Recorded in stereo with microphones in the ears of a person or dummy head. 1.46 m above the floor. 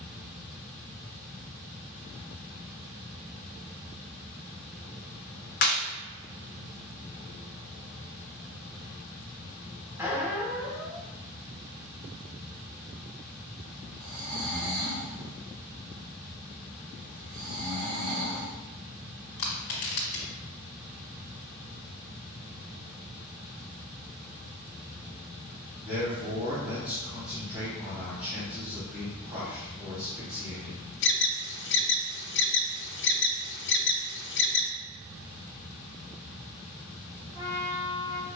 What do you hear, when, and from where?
5.6 s a clap: 45° left (ahead or behind), 0.6 m
10.0 s a squeak: 10° right (ahead or behind), 0.6 m
14.0 s snoring: 55° right (ahead or behind), 2 m
19.4 s crushing: 30° left (ahead or behind), 1.3 m
25.9 s a man speaking: 30° right (ahead or behind), 1.6 m
31.0 s an alarm: 60° left (ahead or behind), 0.6 m
37.3 s a trumpet: 55° right (ahead or behind), 1.9 m